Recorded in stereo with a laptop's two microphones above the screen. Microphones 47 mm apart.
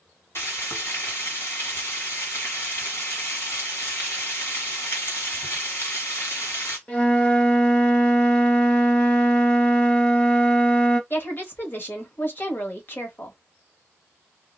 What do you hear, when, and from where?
0.3 s frying: 60° left (ahead or behind), 1.7 m
6.9 s a flute: 25° left (ahead or behind), 0.8 m
11.1 s a woman speaking: 45° left (ahead or behind), 1.4 m